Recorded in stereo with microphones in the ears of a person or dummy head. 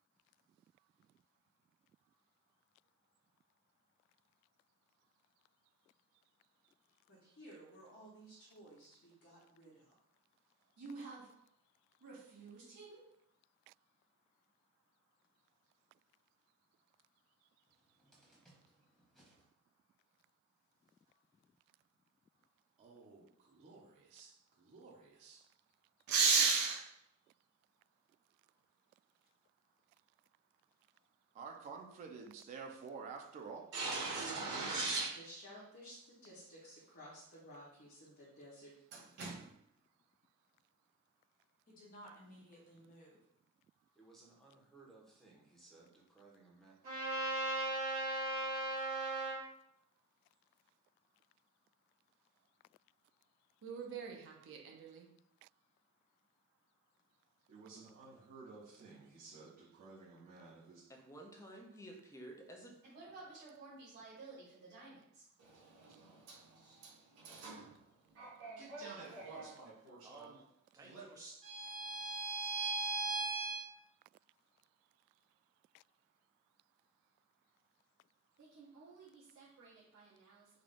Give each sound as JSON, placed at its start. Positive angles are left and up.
{"t": 7.1, "sound": "a woman speaking", "side_deg": 65, "distance_m": 1.1}
{"t": 10.8, "sound": "a woman speaking", "side_deg": -60, "distance_m": 1.8}
{"t": 17.7, "sound": "a cupboard door", "side_deg": 5, "distance_m": 1.1}
{"t": 22.8, "sound": "a man speaking", "side_deg": -35, "distance_m": 0.7}
{"t": 26.1, "sound": "a drill", "side_deg": -70, "distance_m": 0.7}
{"t": 31.4, "sound": "a man speaking", "side_deg": -40, "distance_m": 0.6}
{"t": 33.7, "sound": "a whoosh", "side_deg": -85, "distance_m": 1.6}
{"t": 35.1, "sound": "a woman speaking", "side_deg": 50, "distance_m": 0.8}
{"t": 38.9, "sound": "a door slam", "side_deg": -65, "distance_m": 1.4}
{"t": 41.7, "sound": "a woman speaking", "side_deg": 45, "distance_m": 1.1}
{"t": 44.0, "sound": "a man speaking", "side_deg": 5, "distance_m": 0.9}
{"t": 46.8, "sound": "a trumpet", "side_deg": -40, "distance_m": 1.6}
{"t": 53.6, "sound": "a woman speaking", "side_deg": -65, "distance_m": 0.7}
{"t": 57.5, "sound": "a man speaking", "side_deg": -45, "distance_m": 0.9}
{"t": 60.9, "sound": "a woman speaking", "side_deg": 20, "distance_m": 0.6}
{"t": 62.8, "sound": "a woman speaking", "side_deg": -55, "distance_m": 2.0}
{"t": 65.4, "sound": "a sliding door", "side_deg": -75, "distance_m": 1.6}
{"t": 68.6, "sound": "a man speaking", "side_deg": -90, "distance_m": 2.0}
{"t": 70.0, "sound": "a man speaking", "side_deg": -20, "distance_m": 0.5}
{"t": 71.4, "sound": "a violin", "side_deg": -30, "distance_m": 1.6}
{"t": 78.4, "sound": "a woman speaking", "side_deg": -65, "distance_m": 1.7}